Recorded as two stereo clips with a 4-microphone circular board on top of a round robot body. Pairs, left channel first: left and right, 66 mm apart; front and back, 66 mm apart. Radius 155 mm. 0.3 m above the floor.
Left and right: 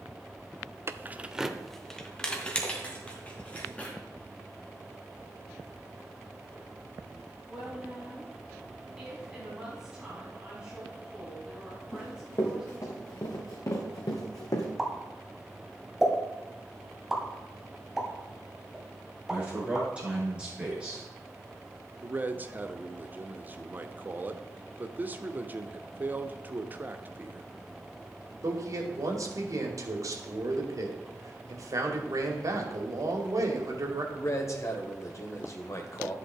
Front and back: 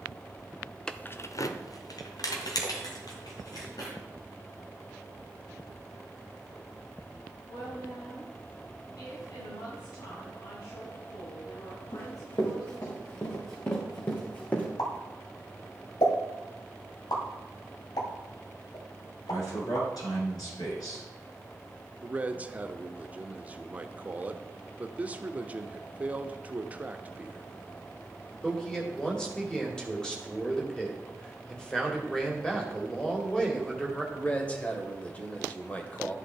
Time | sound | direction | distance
0.9 | keys jangling | 75° right | 0.8 m
7.5 | a woman speaking | 10° right | 3.5 m
11.9 | running footsteps | 40° left | 4 m
14.8 | a pop | 5° right | 2.5 m
19.3 | a man speaking | 15° right | 6.5 m
22.0 | a man speaking | 130° right | 1.1 m
28.4 | a man speaking | 80° right | 2.5 m
34.1 | a man speaking | 65° left | 2.5 m